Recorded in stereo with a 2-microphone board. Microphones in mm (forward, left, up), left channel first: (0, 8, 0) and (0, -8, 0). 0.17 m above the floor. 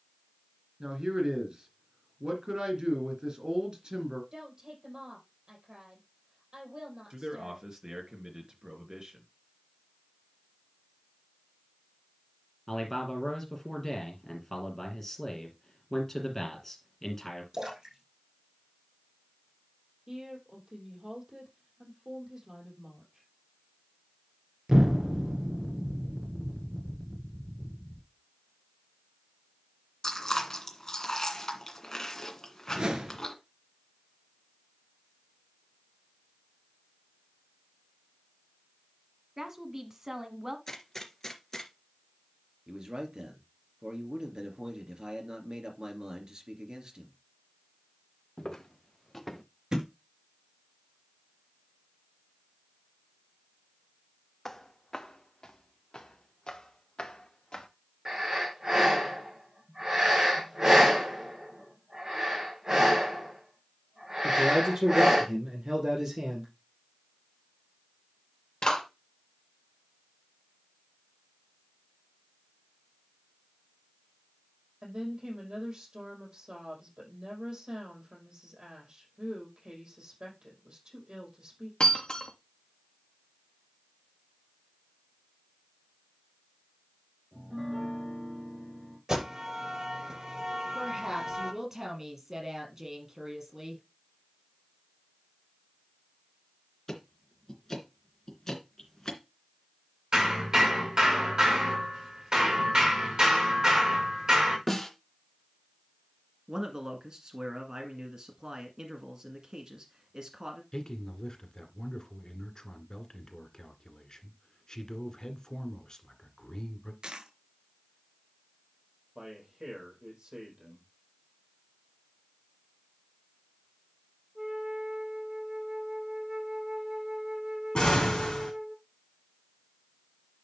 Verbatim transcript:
Now here it is. What could I do with this old timber? Don't take them off, I cried. I will not. Through their stir. office, they are committed to prohibition. Ali Baba rose before day and, followed by his slave, went to the baths, entirely. Here, Ottigny halted and formed his line of march. Grass will be selling well. He was right then, for he would have been appointed if I had not made up my mind to speak against him. The Coadjutor went to him and held out his hand. And then came another storm of sobs, but never a sound from Missus Ashe, who, Katie suspected, was too ill to speak. Perhaps you will tell me, said Aunt Jane curiously. One of the locusts, whereof I renew the supply at intervals in the cages, is caught at... Taking the lift of that wonderful inertron belt into her calculation, she dove head foremost like a green brick. By a hair, it saved him.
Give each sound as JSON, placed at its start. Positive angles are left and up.
{"t": 0.8, "sound": "a man speaking", "side_deg": -60, "distance_m": 3.0}
{"t": 4.3, "sound": "a woman speaking", "side_deg": -60, "distance_m": 4.5}
{"t": 7.1, "sound": "a man speaking", "side_deg": -45, "distance_m": 3.0}
{"t": 12.7, "sound": "a man speaking", "side_deg": 20, "distance_m": 3.5}
{"t": 17.5, "sound": "a splash", "side_deg": -35, "distance_m": 6.5}
{"t": 20.1, "sound": "a woman speaking", "side_deg": -40, "distance_m": 5.0}
{"t": 24.7, "sound": "an explosion", "side_deg": -45, "distance_m": 2.0}
{"t": 30.0, "sound": "chewing", "side_deg": 35, "distance_m": 1.9}
{"t": 32.7, "sound": "a whoosh", "side_deg": -60, "distance_m": 1.1}
{"t": 39.4, "sound": "a woman speaking", "side_deg": -25, "distance_m": 1.2}
{"t": 40.7, "sound": "a gunshot", "side_deg": 25, "distance_m": 1.8}
{"t": 42.7, "sound": "a man speaking", "side_deg": -55, "distance_m": 2.5}
{"t": 48.4, "sound": "footsteps", "side_deg": 40, "distance_m": 1.9}
{"t": 49.7, "sound": "a thud", "side_deg": -50, "distance_m": 4.0}
{"t": 54.5, "sound": "footsteps", "side_deg": 20, "distance_m": 0.5}
{"t": 58.0, "sound": "breathing", "side_deg": -30, "distance_m": 5.0}
{"t": 64.2, "sound": "a man speaking", "side_deg": -55, "distance_m": 4.0}
{"t": 68.6, "sound": "a clap", "side_deg": 60, "distance_m": 3.5}
{"t": 74.8, "sound": "a woman speaking", "side_deg": -55, "distance_m": 5.0}
{"t": 81.8, "sound": "breaking glass", "side_deg": 70, "distance_m": 2.0}
{"t": 87.3, "sound": "a piano", "side_deg": -35, "distance_m": 5.0}
{"t": 89.1, "sound": "an alarm", "side_deg": -35, "distance_m": 5.5}
{"t": 90.8, "sound": "a woman speaking", "side_deg": -25, "distance_m": 4.5}
{"t": 96.9, "sound": "ticking", "side_deg": 35, "distance_m": 2.5}
{"t": 100.1, "sound": "hammering", "side_deg": -55, "distance_m": 5.5}
{"t": 104.7, "sound": "a snare drum", "side_deg": 15, "distance_m": 2.5}
{"t": 106.5, "sound": "a man speaking", "side_deg": -45, "distance_m": 1.4}
{"t": 110.7, "sound": "a man speaking", "side_deg": 50, "distance_m": 1.8}
{"t": 117.0, "sound": "a dropped coin", "side_deg": -65, "distance_m": 0.9}
{"t": 119.2, "sound": "a man speaking", "side_deg": -50, "distance_m": 5.5}
{"t": 124.3, "sound": "a flute", "side_deg": -50, "distance_m": 2.0}
{"t": 127.8, "sound": "an explosion", "side_deg": 75, "distance_m": 3.0}